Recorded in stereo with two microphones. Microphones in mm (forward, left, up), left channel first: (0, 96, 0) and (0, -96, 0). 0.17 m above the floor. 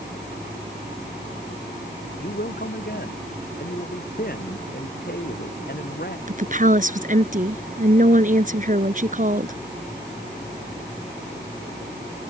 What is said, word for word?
You will come again, and you will be thin and pale and in rags. But the palace was empty, and no one answered her when she called.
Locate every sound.
2.2 s a man speaking: 55° left (ahead or behind)
6.3 s a woman speaking: 45° right (ahead or behind)